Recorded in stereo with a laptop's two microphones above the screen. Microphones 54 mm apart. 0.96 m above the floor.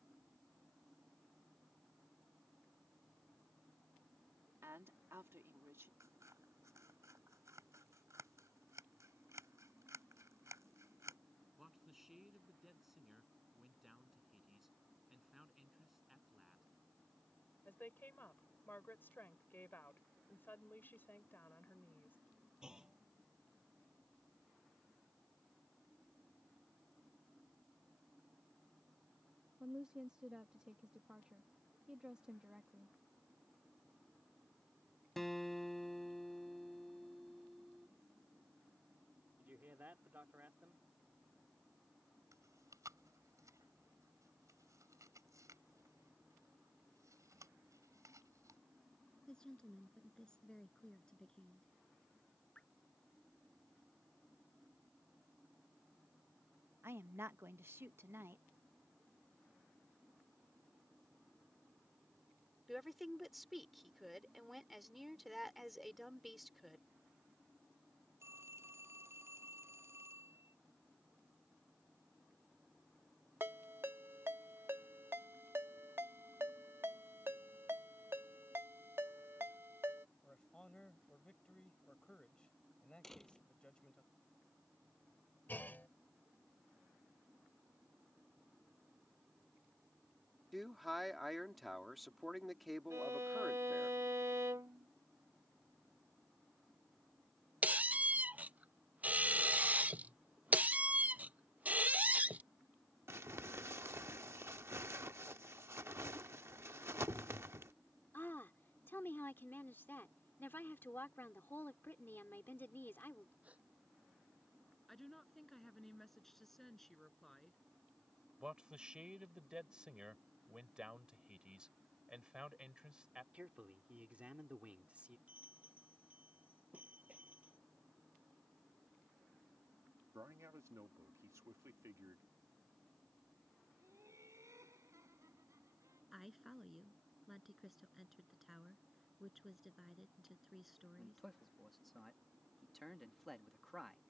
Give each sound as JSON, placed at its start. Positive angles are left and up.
{"t": 4.6, "sound": "a woman speaking", "side_deg": -50}
{"t": 6.0, "sound": "scissors", "side_deg": -65}
{"t": 11.6, "sound": "a man speaking", "side_deg": -5}
{"t": 17.6, "sound": "a woman speaking", "side_deg": 40}
{"t": 22.6, "sound": "a clunk", "side_deg": -15}
{"t": 29.6, "sound": "a woman speaking", "side_deg": -20}
{"t": 35.2, "sound": "a guitar", "side_deg": 5}
{"t": 39.4, "sound": "a man speaking", "side_deg": -35}
{"t": 42.3, "sound": "chewing", "side_deg": -80}
{"t": 49.3, "sound": "a woman speaking", "side_deg": 15}
{"t": 52.5, "sound": "dripping", "side_deg": 20}
{"t": 56.8, "sound": "a woman speaking", "side_deg": -50}
{"t": 62.7, "sound": "a woman speaking", "side_deg": 0}
{"t": 68.2, "sound": "a phone ringing", "side_deg": -55}
{"t": 73.4, "sound": "a ringtone", "side_deg": -45}
{"t": 80.2, "sound": "a man speaking", "side_deg": 20}
{"t": 83.0, "sound": "a door slam", "side_deg": 5}
{"t": 85.5, "sound": "a clunk", "side_deg": 35}
{"t": 90.5, "sound": "a man speaking", "side_deg": 0}
{"t": 92.9, "sound": "a violin", "side_deg": -65}
{"t": 97.6, "sound": "a squeak", "side_deg": -30}
{"t": 103.1, "sound": "crumpling", "side_deg": -55}
{"t": 108.1, "sound": "a woman speaking", "side_deg": 40}
{"t": 113.4, "sound": "a gasp", "side_deg": -25}
{"t": 114.9, "sound": "a woman speaking", "side_deg": 5}
{"t": 118.4, "sound": "a man speaking", "side_deg": -15}
{"t": 123.3, "sound": "a man speaking", "side_deg": -25}
{"t": 125.3, "sound": "a bell", "side_deg": -25}
{"t": 130.1, "sound": "a man speaking", "side_deg": -65}
{"t": 133.8, "sound": "laughter", "side_deg": -65}
{"t": 136.1, "sound": "a woman speaking", "side_deg": -5}
{"t": 141.0, "sound": "a man speaking", "side_deg": 5}